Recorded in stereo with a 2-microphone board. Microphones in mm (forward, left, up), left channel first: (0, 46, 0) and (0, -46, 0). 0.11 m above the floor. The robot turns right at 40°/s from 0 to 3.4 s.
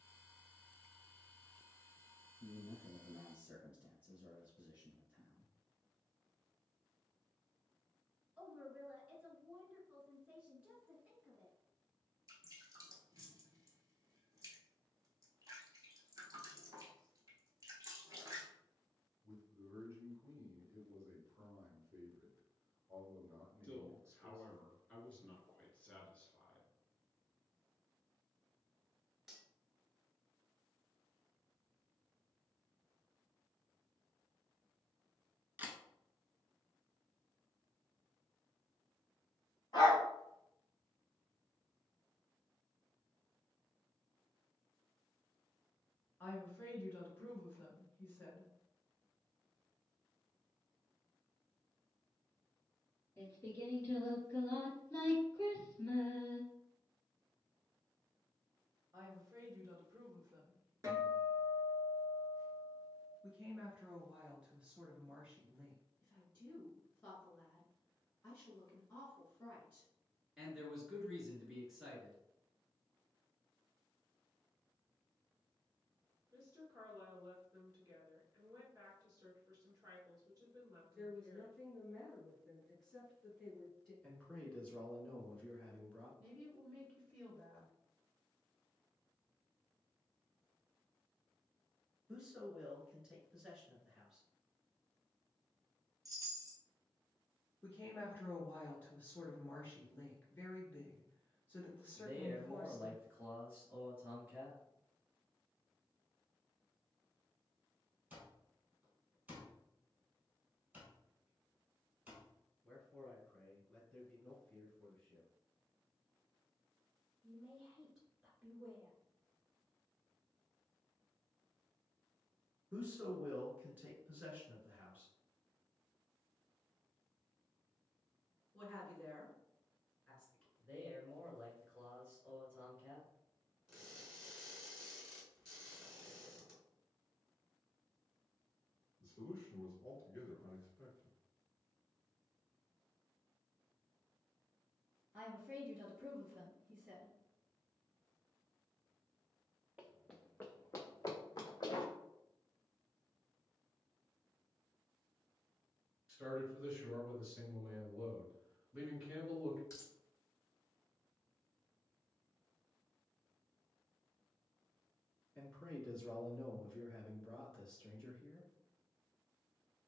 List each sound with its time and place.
2.4 s a man speaking: centre (ahead or behind), 1.7 m; by 5.5 s 20° right (ahead or behind), 1.7 m
8.4 s a woman speaking: 15° right (ahead or behind), 1.1 m
12.3 s dripping: 45° right (ahead or behind), 0.7 m
19.2 s a man speaking: 30° right (ahead or behind), 1.4 m
23.6 s a man speaking: 15° left (ahead or behind), 1.2 m
29.3 s cutlery clinking: centre (ahead or behind), 0.9 m
35.6 s a camera shutter: 20° right (ahead or behind), 0.5 m
39.7 s a dog barking: 50° left (ahead or behind), 1.2 m
46.2 s a woman speaking: 20° left (ahead or behind), 1.3 m
53.2 s singing: 25° left (ahead or behind), 1.9 m
58.9 s a woman speaking: 35° right (ahead or behind), 1.3 m
60.8 s a guitar: 35° right (ahead or behind), 1.0 m
63.2 s a woman speaking: 10° right (ahead or behind), 1.3 m
66.0 s a woman speaking: 25° left (ahead or behind), 1.5 m
70.4 s a man speaking: 5° right (ahead or behind), 1.3 m
76.3 s a woman speaking: 30° right (ahead or behind), 1.3 m
81.0 s a woman speaking: 5° left (ahead or behind), 1.9 m
84.0 s a man speaking: 15° left (ahead or behind), 1.1 m
86.2 s a woman speaking: 15° left (ahead or behind), 1.3 m
92.1 s a man speaking: 5° right (ahead or behind), 1.3 m
96.0 s a chime: 40° right (ahead or behind), 0.7 m
97.6 s a woman speaking: 20° left (ahead or behind), 1.3 m
101.9 s a man speaking: 20° right (ahead or behind), 1.6 m
108.1 s an alarm clock: 20° right (ahead or behind), 1.5 m
112.6 s a man speaking: 10° left (ahead or behind), 1.7 m
117.2 s a woman speaking: 5° right (ahead or behind), 1.7 m
122.7 s a man speaking: 20° right (ahead or behind), 1.2 m
128.5 s a woman speaking: 10° left (ahead or behind), 1.6 m
130.6 s a man speaking: 20° right (ahead or behind), 1.6 m
133.7 s crushing: 5° right (ahead or behind), 1.9 m
139.0 s a man speaking: 30° left (ahead or behind), 1.2 m
145.1 s a woman speaking: 10° right (ahead or behind), 1.9 m
149.8 s running footsteps: 15° right (ahead or behind), 0.5 m; by 151.9 s 55° left (ahead or behind), 1.4 m
156.1 s a man speaking: 10° right (ahead or behind), 1.9 m
159.7 s a dropped coin: 35° left (ahead or behind), 0.7 m
165.3 s a man speaking: 10° left (ahead or behind), 1.5 m